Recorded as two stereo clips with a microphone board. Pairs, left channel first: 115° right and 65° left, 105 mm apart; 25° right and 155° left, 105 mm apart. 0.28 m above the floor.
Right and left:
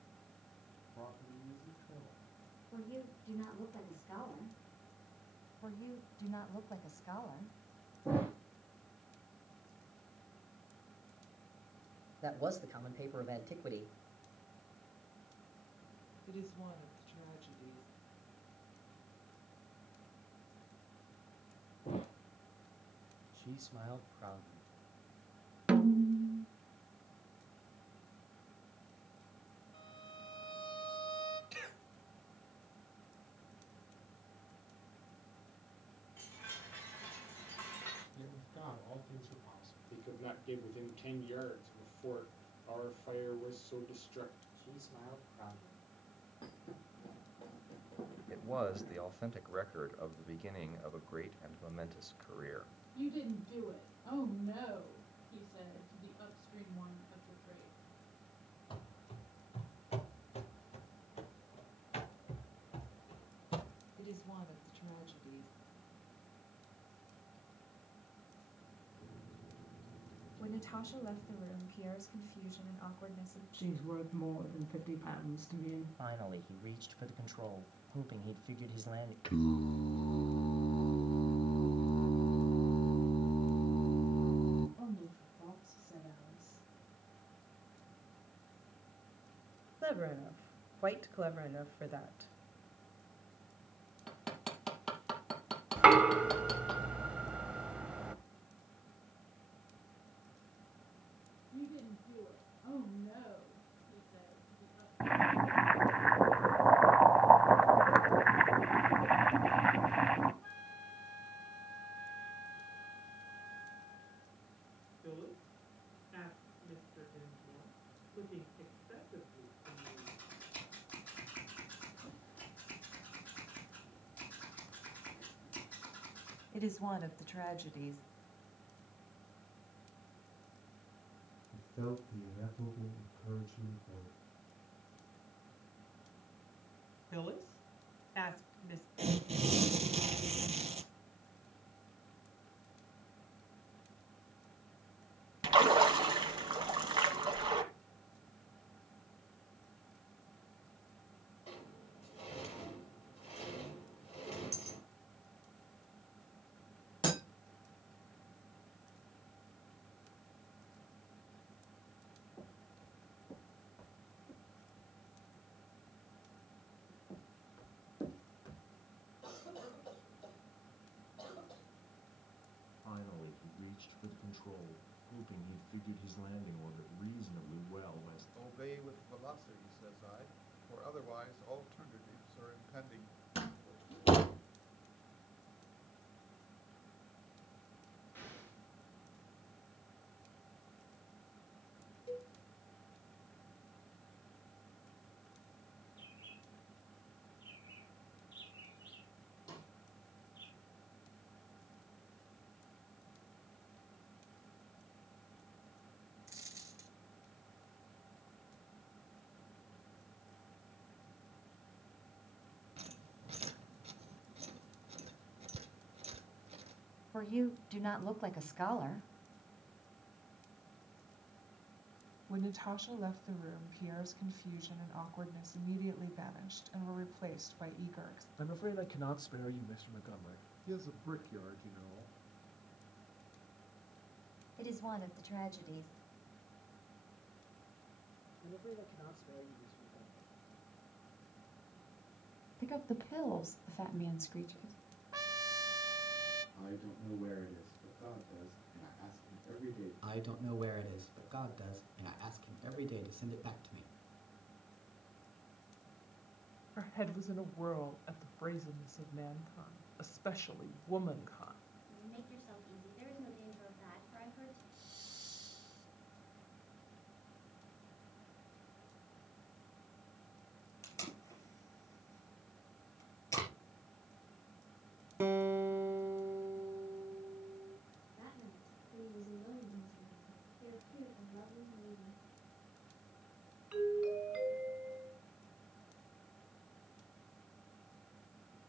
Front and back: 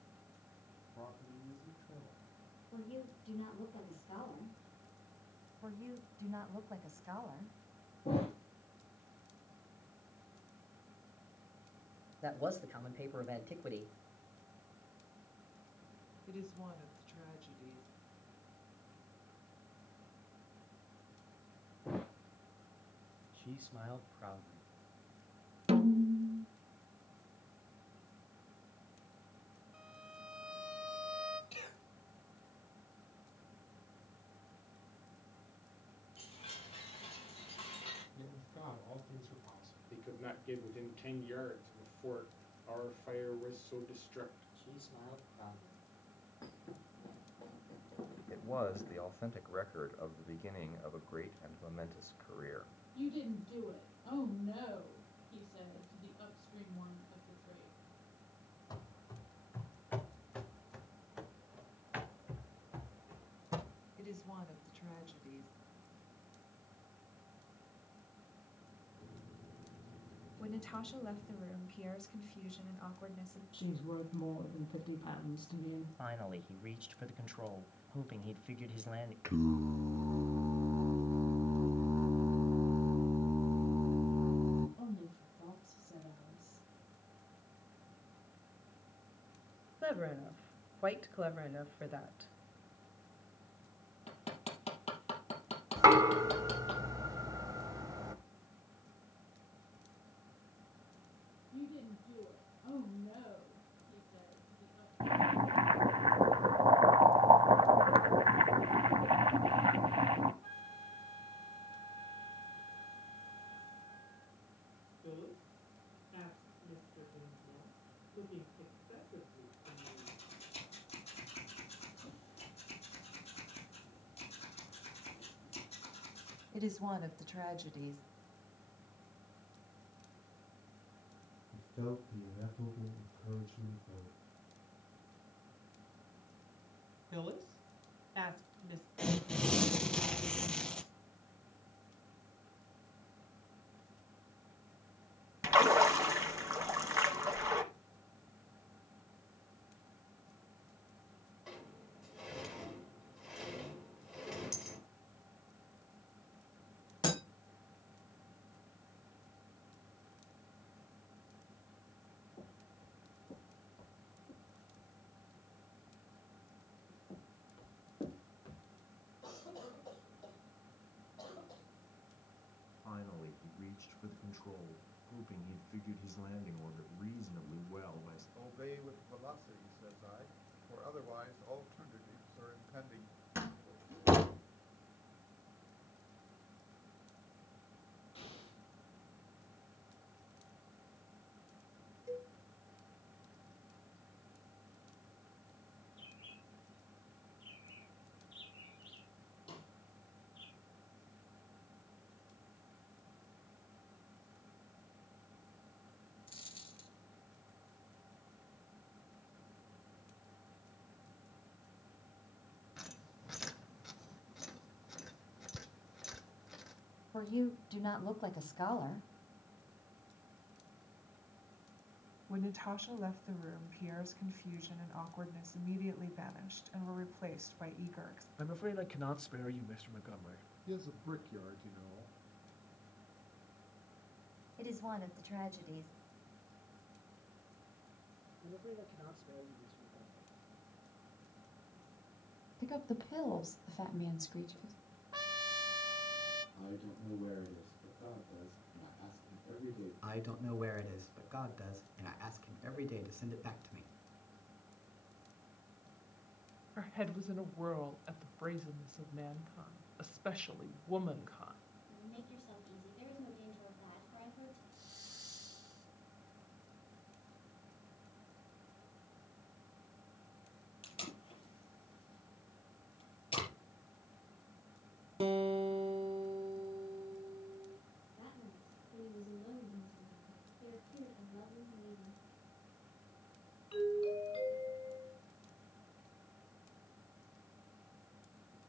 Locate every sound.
0.9 s a man speaking: 65° right, 2 m
2.7 s a woman speaking: 45° right, 7 m
5.6 s a woman speaking: 155° right, 1.7 m
8.1 s a thud: 40° right, 5 m
12.2 s a man speaking: 105° left, 1.8 m
16.2 s a woman speaking: 120° right, 2.5 m
21.9 s a thud: 110° right, 2 m
23.3 s a man speaking: 95° left, 1.2 m
25.7 s a snare drum: 145° left, 1.1 m
29.7 s a violin: 125° right, 1.0 m
31.5 s a cough: 20° right, 4 m
36.2 s a chime: 45° right, 5 m
38.1 s a man speaking: 75° right, 6.5 m
39.9 s a man speaking: 100° right, 5.5 m
44.5 s a man speaking: 55° right, 7 m
46.4 s a thud: 80° right, 7 m
48.3 s a man speaking: 15° right, 1.0 m
52.9 s a woman speaking: 60° right, 9 m
58.7 s running footsteps: 75° right, 2.5 m; by 63.7 s 145° right, 4 m
64.0 s a woman speaking: 105° right, 2.5 m
69.0 s a microwave: 80° right, 6.5 m
70.4 s a woman speaking: 105° right, 1.7 m
73.5 s a woman speaking: 45° right, 2.5 m
76.0 s a man speaking: 85° left, 1.2 m
79.2 s singing: 140° right, 1.3 m
84.8 s a woman speaking: 60° right, 9.5 m
89.8 s a woman speaking: 105° left, 1.4 m
94.1 s hammering: 30° right, 2.5 m
95.8 s knocking: 140° left, 1.0 m
101.5 s a woman speaking: 55° right, 3 m
105.0 s boiling: 165° left, 0.6 m
110.4 s a flute: 170° left, 2.5 m
115.0 s a woman speaking: 25° right, 4 m
119.7 s scissors: 35° right, 5.5 m
126.5 s a woman speaking: 170° right, 1.9 m
131.5 s a man speaking: 70° right, 5.5 m
137.1 s a woman speaking: 170° right, 1.9 m
139.0 s tearing paper: 60° left, 1.0 m
145.4 s a splash: 100° left, 2.0 m
151.5 s a sliding door: 115° right, 5 m
157.0 s breaking glass: 70° right, 6.5 m
162.4 s footsteps: 45° right, 9.5 m; by 168.6 s 65° right, 6 m
169.2 s a cough: 75° right, 9 m
172.8 s a man speaking: 80° right, 2.5 m
178.3 s a man speaking: 170° left, 1.5 m
183.3 s a door slam: 140° right, 4.5 m
188.2 s an explosion: 45° right, 5.5 m
192.1 s a cowbell: 145° right, 2 m
196.0 s a bird: 65° right, 9.5 m
199.5 s a snare drum: 60° right, 7 m
206.3 s a dropped coin: 5° left, 1.6 m
212.8 s a squeak: 70° left, 0.8 m
217.1 s a woman speaking: 35° right, 1.4 m
222.3 s a woman speaking: 100° left, 1.5 m
228.4 s a man speaking: 105° right, 1.2 m
230.7 s a man speaking: 125° left, 2.5 m
234.6 s a woman speaking: 155° right, 2 m
238.4 s a man speaking: 160° right, 4.5 m
242.6 s a woman speaking: 60° right, 1.9 m
245.1 s a trumpet: 115° left, 0.6 m
246.6 s a man speaking: 50° right, 8.5 m
250.0 s a man speaking: 95° left, 2.5 m
256.8 s a woman speaking: 135° right, 1.1 m
261.9 s a woman speaking: 35° right, 5 m
264.7 s a hiss: 110° left, 2.5 m
270.8 s tape being pulled: 50° right, 4.5 m
275.2 s a guitar: 135° left, 0.7 m
278.2 s a woman speaking: 60° right, 6 m
283.7 s a doorbell: 15° right, 4 m